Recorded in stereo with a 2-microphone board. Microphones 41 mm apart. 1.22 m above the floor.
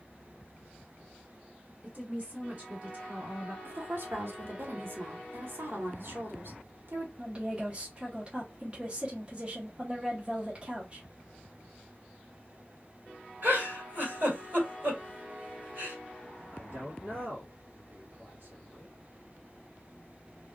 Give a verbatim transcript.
It did me so much good to tell all about... The horse roused with a bit of his mouth and a saddle on his shoulders. There would... Juan Diego struggled up into a sitting position on the red velvet couch. I don't know.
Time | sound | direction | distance
1.8 | a woman speaking | 40° right (ahead or behind) | 2.0 m
3.6 | a woman speaking | 65° right (ahead or behind) | 1.2 m
7.2 | a woman speaking | 25° right (ahead or behind) | 1.1 m
13.4 | a giggle | 45° right (ahead or behind) | 2 m
16.5 | a man speaking | 50° right (ahead or behind) | 1.0 m